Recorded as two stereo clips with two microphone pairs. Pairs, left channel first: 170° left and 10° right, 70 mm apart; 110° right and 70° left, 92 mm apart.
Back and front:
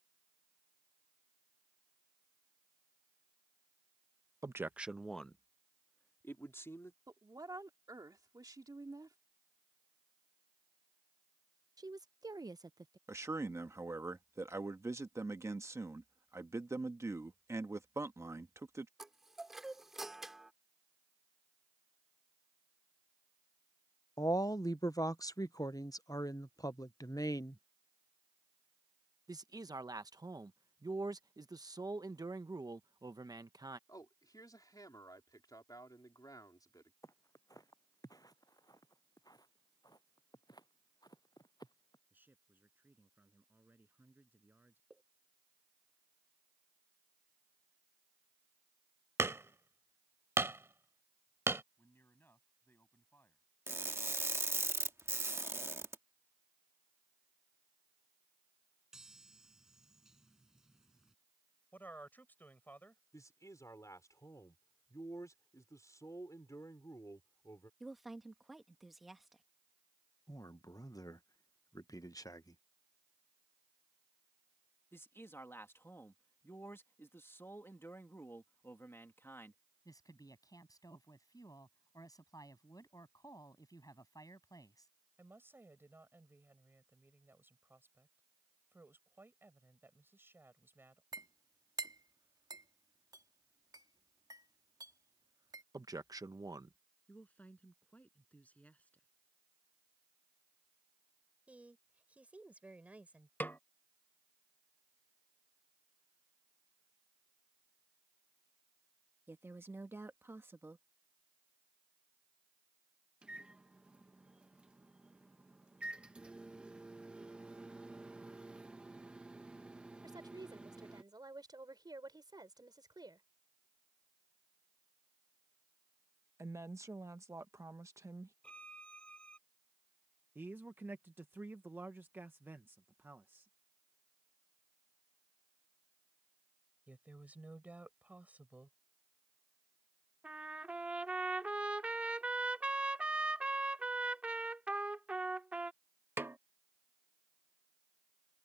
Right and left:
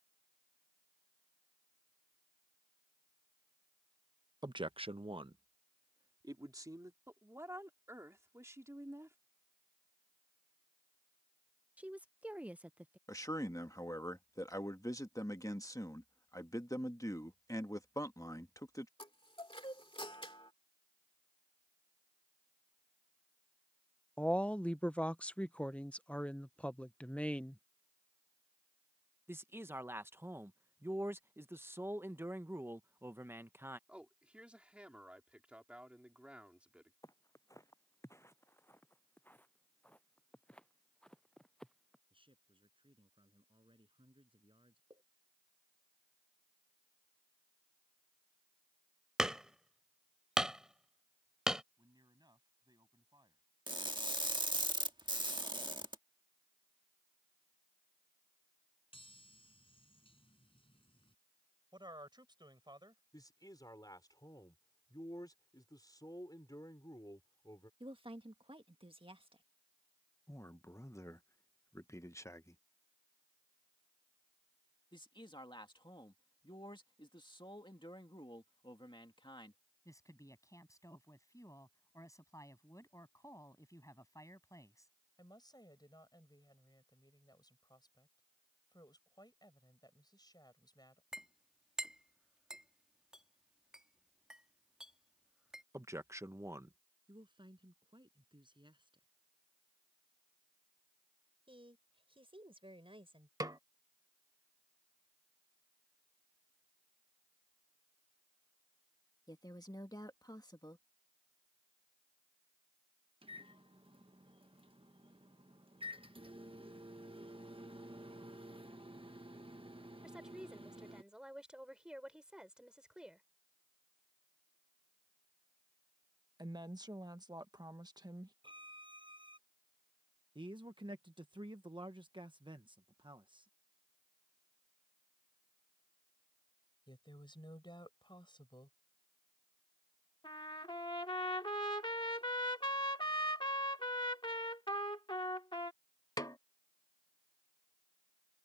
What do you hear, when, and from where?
4.4 s a man speaking: 30° left; by 7.0 s 120° left
7.1 s a woman speaking: 15° left
11.8 s a woman speaking: straight ahead
13.1 s a man speaking: 55° right
19.0 s a chime: 95° right
24.2 s a woman speaking: 175° left
29.3 s a man speaking: 10° left
33.9 s a man speaking: 150° left
37.0 s footsteps: 155° right; by 42.0 s 165° left
42.1 s a man speaking: 50° left
44.9 s a pop: 65° left
49.2 s hammering: 5° right
51.8 s a man speaking: 110° left
53.7 s crushing: 40° left
58.9 s a chime: 90° right
61.7 s a man speaking: 105° left
63.1 s a man speaking: 155° right
67.8 s a woman speaking: 80° left
70.3 s a man speaking: 165° right
74.9 s a man speaking: 140° right
79.8 s a woman speaking: 165° right
85.2 s a woman speaking: 65° right
91.1 s a clink: 10° right
95.7 s a man speaking: 15° left
97.1 s a woman speaking: 100° left
101.5 s a woman speaking: 60° left
103.4 s a snare drum: 115° left
109.3 s a woman speaking: 65° right
113.2 s a microwave: 65° left
120.0 s a woman speaking: 10° right
126.4 s a woman speaking: 30° left
128.4 s a violin: 95° left
130.3 s a man speaking: 50° left
136.9 s a woman speaking: 80° right
140.2 s a trumpet: 85° right
146.2 s a snare drum: 65° right